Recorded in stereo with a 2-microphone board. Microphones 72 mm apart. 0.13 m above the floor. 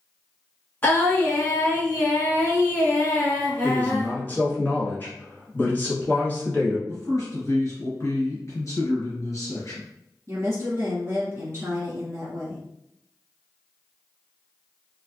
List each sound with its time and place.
0.8 s singing: 25° left (ahead or behind), 1.8 m
3.6 s a man speaking: 25° left (ahead or behind), 1.6 m
6.9 s a man speaking: 45° left (ahead or behind), 1.8 m
10.3 s a woman speaking: 35° right (ahead or behind), 1.4 m